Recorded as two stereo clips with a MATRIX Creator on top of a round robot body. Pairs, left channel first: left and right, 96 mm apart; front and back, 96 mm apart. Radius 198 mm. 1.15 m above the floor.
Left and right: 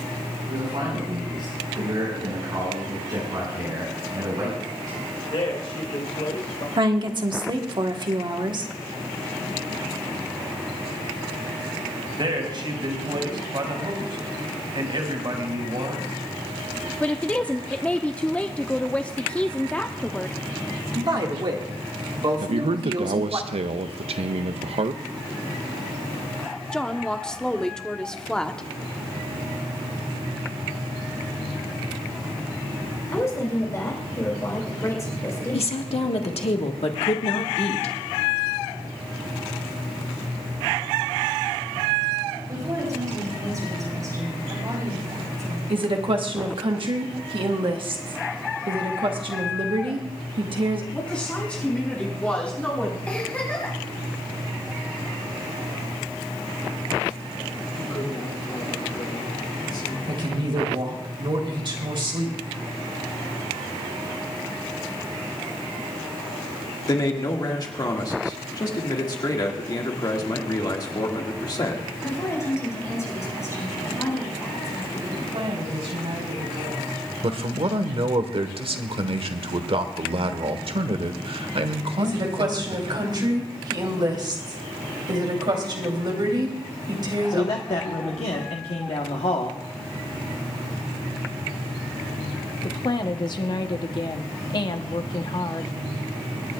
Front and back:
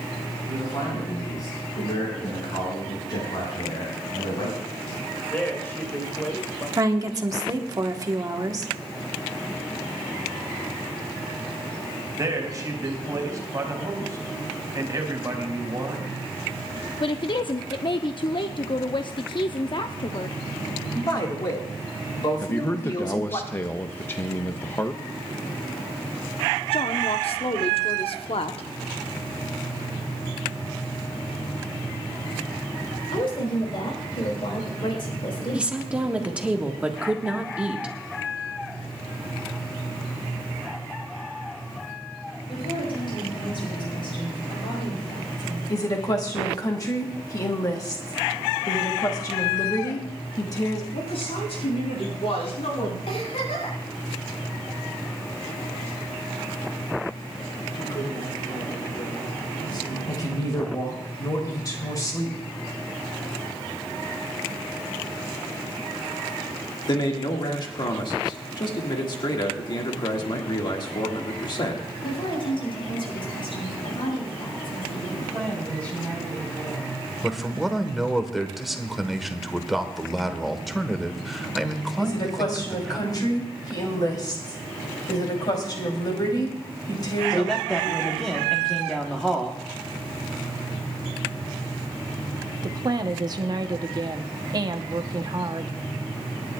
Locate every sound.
0.5 s a man speaking: 55° right, 5 m; by 5.0 s 40° right, 7.5 m
5.3 s a man speaking: 70° left, 2.5 m
6.8 s a woman speaking: 130° right, 1.4 m
12.2 s a man speaking: 125° right, 3 m
17.0 s a woman speaking: 15° left, 0.8 m
20.9 s a man speaking: 50° right, 1.9 m
22.4 s a man speaking: 70° right, 0.5 m
26.7 s a woman speaking: 10° left, 1.1 m
33.1 s a woman speaking: 30° left, 2.5 m
35.5 s a woman speaking: 100° left, 1.5 m
42.5 s a woman speaking: 35° right, 8 m
45.7 s a woman speaking: 55° right, 1.3 m
50.9 s a woman speaking: 10° left, 7 m
53.1 s a giggle: 15° left, 6 m
57.7 s a man speaking: 45° left, 5.5 m
60.1 s a man speaking: 55° right, 3.5 m
66.9 s a man speaking: 40° left, 1.9 m
72.0 s a woman speaking: 30° left, 9 m
75.1 s a woman speaking: 75° right, 4 m
77.2 s a man speaking: 95° right, 1.4 m
82.0 s a woman speaking: 45° right, 3 m
87.3 s a man speaking: 85° left, 1.2 m
92.6 s a woman speaking: 130° left, 1.0 m